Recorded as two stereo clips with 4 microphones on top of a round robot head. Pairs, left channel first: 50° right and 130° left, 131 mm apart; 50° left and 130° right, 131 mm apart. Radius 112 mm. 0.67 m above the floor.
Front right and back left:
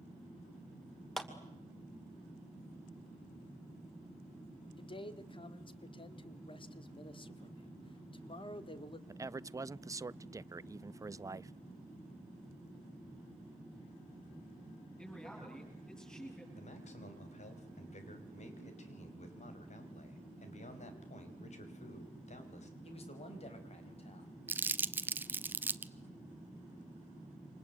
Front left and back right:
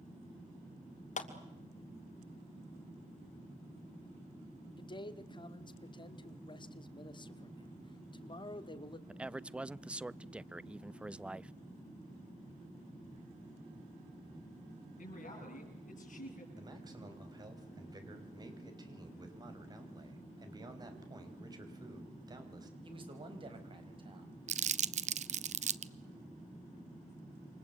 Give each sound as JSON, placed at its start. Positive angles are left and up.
{"t": 1.2, "sound": "a clap", "azimuth_deg": 40, "distance_m": 2.5}
{"t": 4.8, "sound": "a man speaking", "azimuth_deg": -5, "distance_m": 1.7}
{"t": 9.1, "sound": "a man speaking", "azimuth_deg": 155, "distance_m": 0.5}
{"t": 15.0, "sound": "a man speaking", "azimuth_deg": 35, "distance_m": 8.0}
{"t": 16.5, "sound": "a man speaking", "azimuth_deg": -75, "distance_m": 4.0}
{"t": 22.8, "sound": "a man speaking", "azimuth_deg": -85, "distance_m": 4.5}
{"t": 24.5, "sound": "crumpling", "azimuth_deg": -155, "distance_m": 0.9}